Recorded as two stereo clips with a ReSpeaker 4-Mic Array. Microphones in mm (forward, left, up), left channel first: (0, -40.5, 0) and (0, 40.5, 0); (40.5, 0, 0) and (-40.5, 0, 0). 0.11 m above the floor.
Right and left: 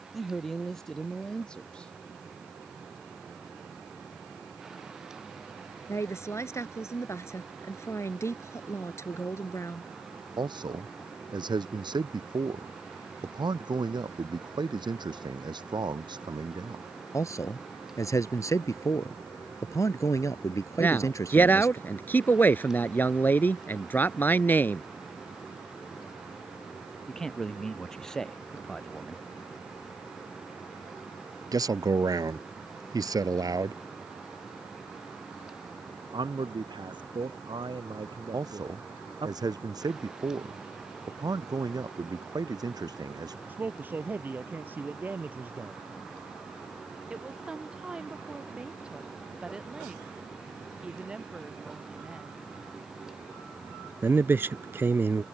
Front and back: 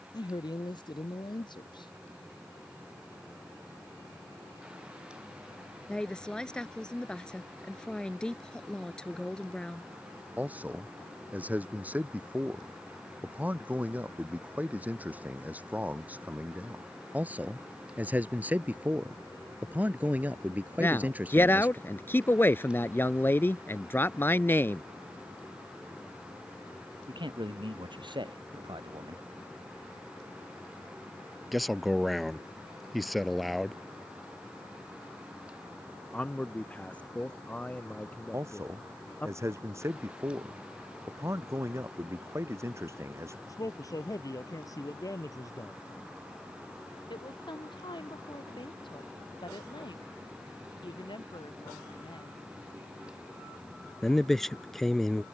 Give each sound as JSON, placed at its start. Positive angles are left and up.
{"t": 0.1, "sound": "a man speaking", "azimuth_deg": 0}
{"t": 5.9, "sound": "a woman speaking", "azimuth_deg": -75}
{"t": 10.4, "sound": "a man speaking", "azimuth_deg": 110}
{"t": 17.1, "sound": "a man speaking", "azimuth_deg": -120}
{"t": 20.8, "sound": "a man speaking", "azimuth_deg": -40}
{"t": 27.1, "sound": "a man speaking", "azimuth_deg": -175}
{"t": 31.5, "sound": "a man speaking", "azimuth_deg": 90}
{"t": 36.1, "sound": "a man speaking", "azimuth_deg": 75}
{"t": 38.3, "sound": "a man speaking", "azimuth_deg": 125}
{"t": 43.5, "sound": "a man speaking", "azimuth_deg": 30}
{"t": 47.1, "sound": "a woman speaking", "azimuth_deg": 10}
{"t": 54.0, "sound": "a man speaking", "azimuth_deg": 80}